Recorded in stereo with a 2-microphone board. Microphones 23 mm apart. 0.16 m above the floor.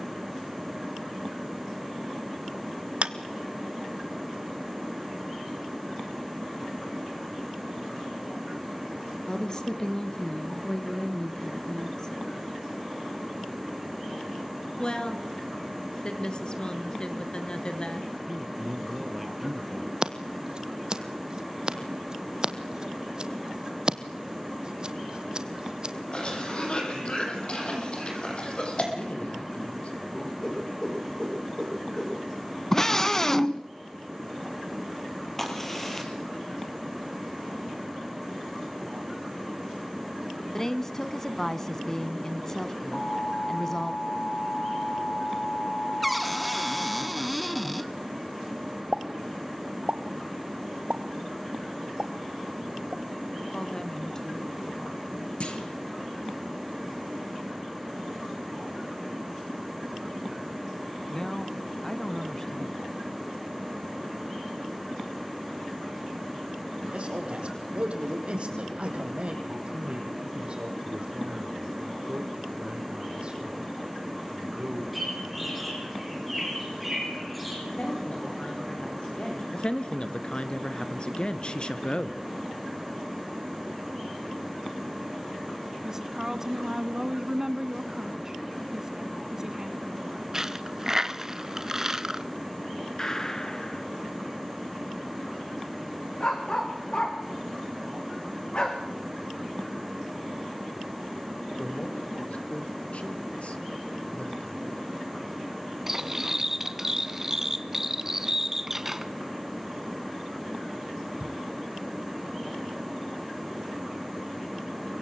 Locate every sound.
3.0 s a clap: 55° right (ahead or behind), 1.4 m
9.3 s a woman speaking: 30° left (ahead or behind), 2.5 m
14.8 s a woman speaking: 40° left (ahead or behind), 2.5 m
18.3 s a man speaking: centre (ahead or behind), 1.7 m
20.0 s scissors: 35° right (ahead or behind), 1.5 m
26.1 s a cough: 50° left (ahead or behind), 7.5 m
28.9 s a man speaking: 65° left (ahead or behind), 5.5 m
30.4 s a whoosh: 35° left (ahead or behind), 8 m
32.7 s a scream: 20° left (ahead or behind), 1.1 m
35.4 s a crack: 15° left (ahead or behind), 4.5 m
40.5 s a woman speaking: 20° left (ahead or behind), 1.2 m
42.9 s an alarm: 45° left (ahead or behind), 6 m
46.0 s a cupboard door: centre (ahead or behind), 1.1 m
48.9 s a pop: 70° right (ahead or behind), 1.0 m
53.5 s a woman speaking: 25° left (ahead or behind), 1.8 m
55.4 s a clunk: 55° left (ahead or behind), 3.5 m
61.1 s a man speaking: 25° left (ahead or behind), 1.1 m
66.8 s a man speaking: 50° right (ahead or behind), 5.5 m
69.4 s a man speaking: 45° right (ahead or behind), 6.5 m
74.9 s a bird: 5° left (ahead or behind), 9.5 m
77.7 s a woman speaking: 60° left (ahead or behind), 10 m
79.5 s a woman speaking: 45° left (ahead or behind), 1.8 m
85.8 s a woman speaking: 20° right (ahead or behind), 1.2 m
90.3 s a dropped coin: 20° right (ahead or behind), 0.8 m
93.0 s a gunshot: 25° left (ahead or behind), 1.6 m
96.2 s a dog barking: 40° left (ahead or behind), 4 m
101.6 s a man speaking: 65° left (ahead or behind), 3 m
105.9 s cutlery clinking: 15° right (ahead or behind), 1.0 m
111.2 s a thud: 60° right (ahead or behind), 1.1 m